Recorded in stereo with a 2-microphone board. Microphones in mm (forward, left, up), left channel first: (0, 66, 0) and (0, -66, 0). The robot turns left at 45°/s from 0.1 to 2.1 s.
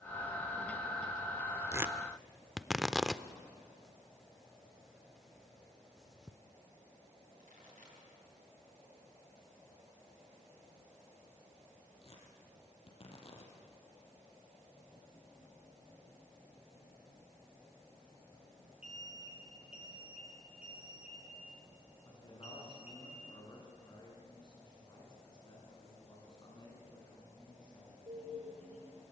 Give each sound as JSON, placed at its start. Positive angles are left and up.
{"t": 1.7, "sound": "tearing paper", "side_deg": -20, "distance_m": 0.7}
{"t": 7.4, "sound": "a pop", "side_deg": -85, "distance_m": 8.5}
{"t": 12.0, "sound": "tearing paper", "side_deg": 50, "distance_m": 4.5}
{"t": 18.8, "sound": "an alarm", "side_deg": -5, "distance_m": 3.5}
{"t": 22.1, "sound": "a man speaking", "side_deg": 35, "distance_m": 9.5}
{"t": 28.1, "sound": "a bird", "side_deg": -50, "distance_m": 6.0}